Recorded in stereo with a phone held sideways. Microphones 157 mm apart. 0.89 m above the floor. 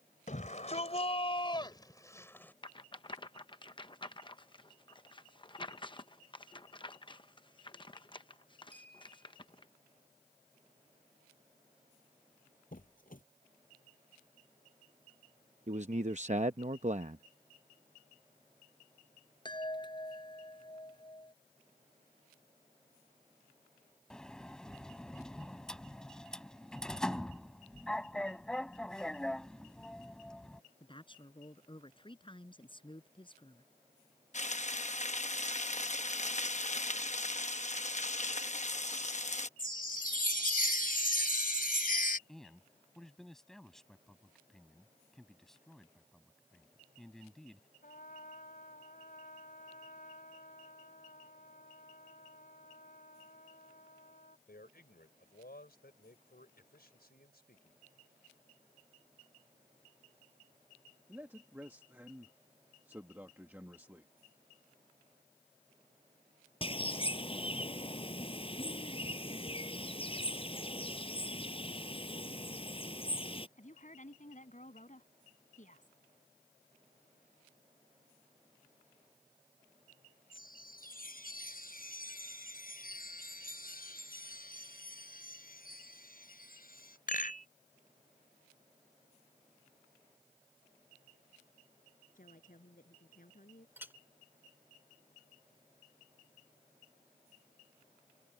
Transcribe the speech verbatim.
Two more! He was neither sad nor glad. The bachelor rolled over three times and smoothed his fur. And what has been established by public opinion can be destroyed by public opinion. And indeed, they are ignorant of laws that make for efficiency in speaking. Let it rest then, said the doctor generously. Have you heard anything of that girl, Rhoda? He asked. Shall I tell him that he can count on you?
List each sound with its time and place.
0.3 s a shout: 55° left (ahead or behind); by 2.5 s 10° left (ahead or behind)
2.6 s a rattle: 30° left (ahead or behind)
8.7 s a clink: 45° right (ahead or behind)
12.7 s a squeak: 65° left (ahead or behind)
15.7 s a man speaking: 50° right (ahead or behind)
19.4 s a chime: 30° left (ahead or behind)
24.1 s a sliding door: 5° left (ahead or behind)
30.8 s a woman speaking: 35° left (ahead or behind)
34.3 s frying: 50° left (ahead or behind)
39.6 s a chime: 65° left (ahead or behind)
42.3 s a man speaking: centre (ahead or behind)
47.8 s a trumpet: 60° left (ahead or behind)
54.5 s a man speaking: 80° left
61.1 s a man speaking: 10° right (ahead or behind)
66.6 s a bird: 35° left (ahead or behind)
73.6 s a woman speaking: 55° left (ahead or behind)
80.3 s a chime: 65° left (ahead or behind)
87.1 s a rattle: 60° left (ahead or behind)
92.2 s a woman speaking: 60° left (ahead or behind)
93.8 s a clink: 15° right (ahead or behind)